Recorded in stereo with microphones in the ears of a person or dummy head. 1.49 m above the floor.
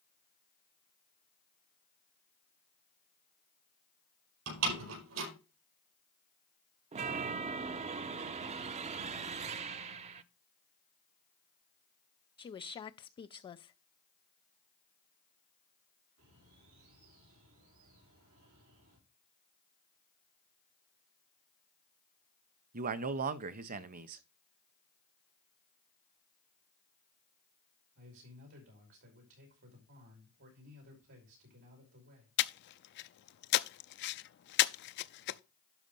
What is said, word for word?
She was shocked, speechless. You are no longer his enemies. I have seen other dogs that would take for the barn or any other place to get out of the way.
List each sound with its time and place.
4.5 s a door slam: 85° right, 5 m
6.9 s a chime: 40° right (ahead or behind), 0.6 m
12.4 s a woman speaking: 30° left (ahead or behind), 0.5 m
16.2 s a bird: 65° right (ahead or behind), 4 m
22.7 s a man speaking: 40° right (ahead or behind), 0.7 m
27.9 s a man speaking: 55° right (ahead or behind), 5.5 m
32.4 s breathing: 55° left (ahead or behind), 0.5 m